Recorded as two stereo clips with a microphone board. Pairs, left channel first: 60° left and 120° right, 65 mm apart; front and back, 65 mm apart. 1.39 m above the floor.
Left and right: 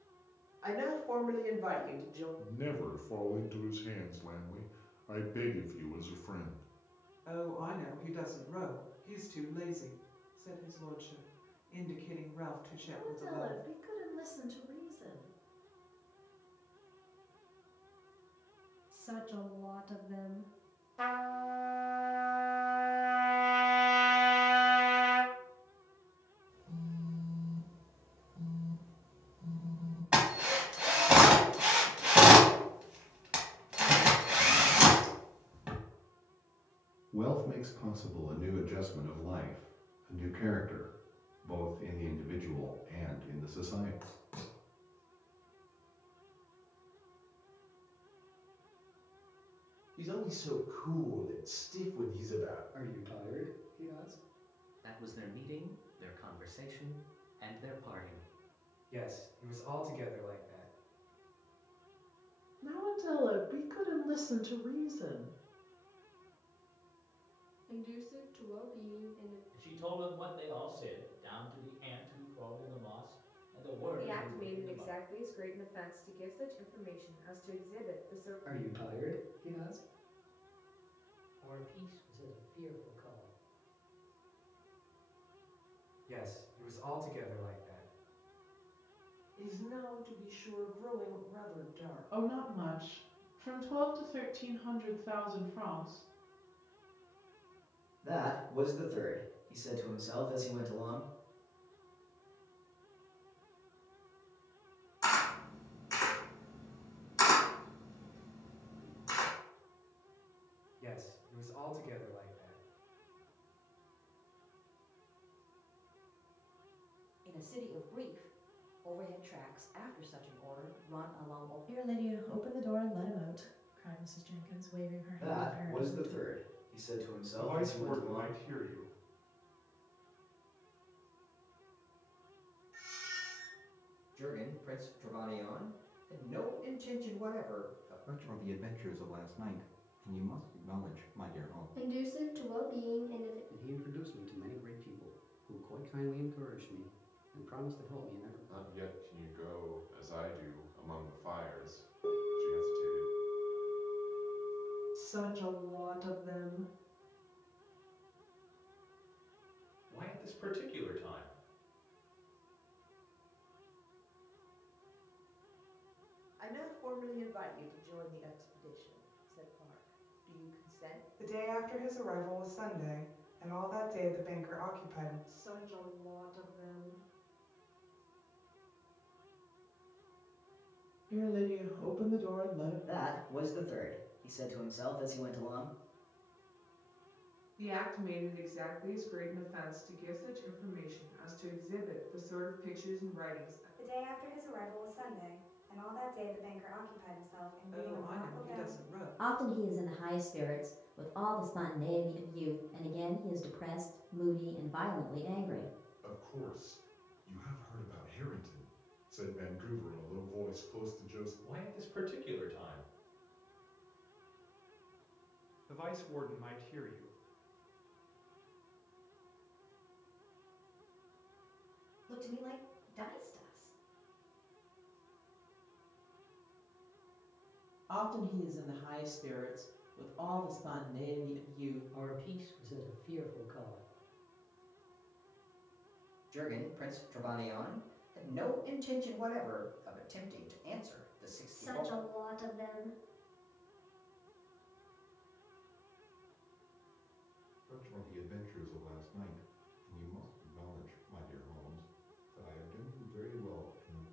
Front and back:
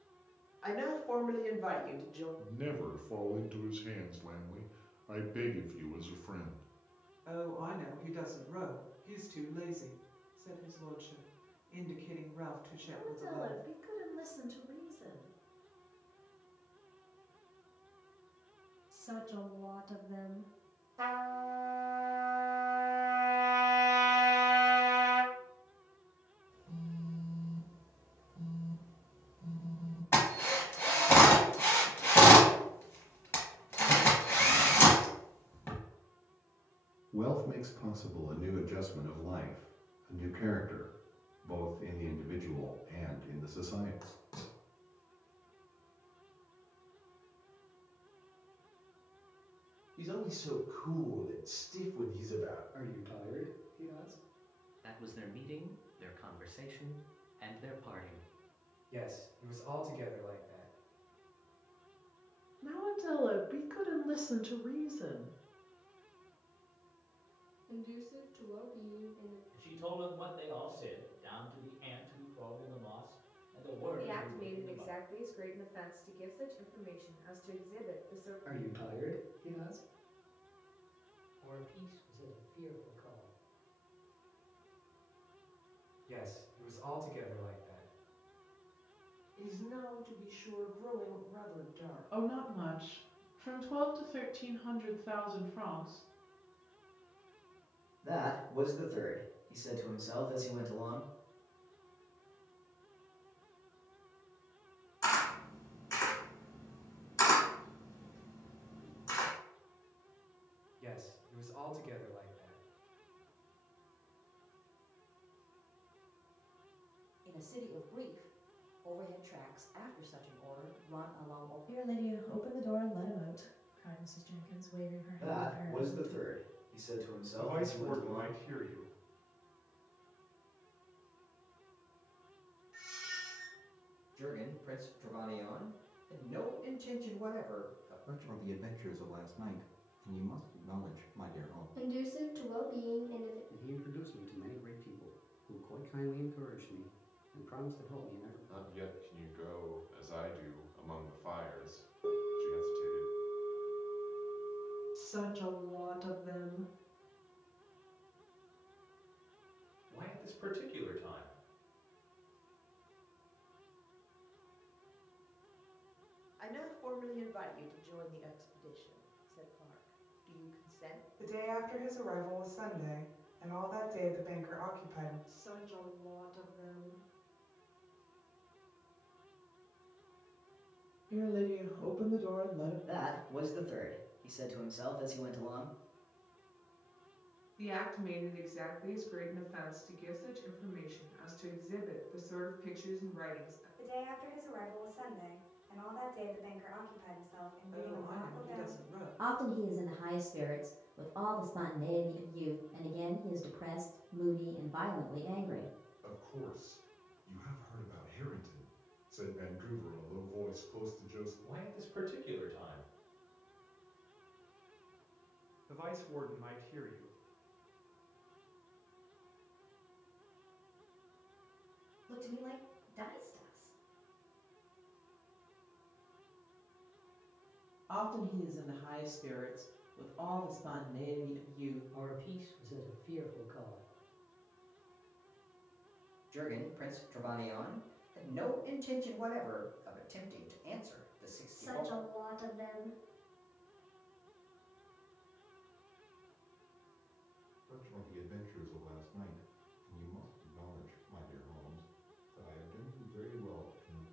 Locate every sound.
0.6 s a woman speaking: 90° right, 1.0 m
2.4 s a man speaking: 110° left, 0.6 m
7.2 s a woman speaking: 120° left, 1.0 m
12.8 s a woman speaking: 140° right, 1.0 m
18.9 s a woman speaking: 175° left, 0.8 m
21.0 s a trumpet: 150° left, 0.7 m
26.5 s a phone buzzing: 135° right, 1.4 m
30.1 s a drill: 50° right, 0.9 m
37.1 s a man speaking: 170° left, 1.2 m
44.0 s writing: straight ahead, 0.6 m
50.0 s a man speaking: 150° right, 1.1 m
52.7 s a man speaking: 130° right, 0.9 m
54.8 s a man speaking: 105° right, 0.6 m
58.9 s a man speaking: straight behind, 1.5 m
62.6 s a woman speaking: 105° right, 0.7 m
67.7 s a woman speaking: 165° left, 0.8 m
69.5 s a man speaking: 135° right, 1.2 m
74.0 s a woman speaking: 125° left, 1.3 m
78.5 s a man speaking: 130° right, 1.0 m
81.4 s a man speaking: 165° right, 1.7 m
86.1 s a man speaking: 160° right, 1.9 m
89.4 s a woman speaking: 160° right, 1.8 m
92.1 s a woman speaking: 105° right, 0.5 m
98.0 s a man speaking: 150° right, 1.6 m
105.0 s a camera shutter: 35° left, 1.2 m
110.8 s a man speaking: 100° left, 0.7 m
117.2 s a woman speaking: 175° left, 0.7 m
121.7 s a woman speaking: 35° right, 0.8 m
125.2 s a man speaking: 145° left, 1.7 m
127.4 s a man speaking: 160° right, 1.9 m
132.7 s a squeak: 110° right, 0.9 m
134.2 s a man speaking: 165° right, 0.9 m
138.1 s a man speaking: 175° right, 0.7 m
141.8 s a woman speaking: 170° right, 1.3 m
143.5 s a man speaking: 55° right, 0.6 m
148.5 s a man speaking: 105° right, 0.8 m
152.0 s a bell: 120° left, 1.0 m
154.9 s a woman speaking: 90° right, 1.0 m
159.9 s a man speaking: 140° left, 1.5 m
166.4 s a woman speaking: 85° right, 0.6 m
171.2 s a woman speaking: 145° left, 1.7 m
175.3 s a woman speaking: 85° right, 1.0 m
181.1 s a woman speaking: 170° left, 1.2 m
182.8 s a man speaking: 110° left, 0.7 m
187.6 s a woman speaking: 95° right, 1.2 m
193.8 s a woman speaking: 165° right, 1.7 m
197.7 s a woman speaking: 150° left, 0.9 m
199.2 s a woman speaking: 150° left, 0.5 m
206.0 s a man speaking: 160° left, 1.5 m
211.4 s a man speaking: 170° left, 1.5 m
215.7 s a man speaking: 135° left, 0.6 m
222.1 s a woman speaking: 135° left, 1.5 m
227.9 s a woman speaking: 125° right, 0.7 m
231.9 s a man speaking: 140° left, 1.1 m
236.3 s a man speaking: 135° right, 0.9 m
241.5 s a woman speaking: 140° left, 1.4 m
247.7 s a man speaking: 135° left, 1.6 m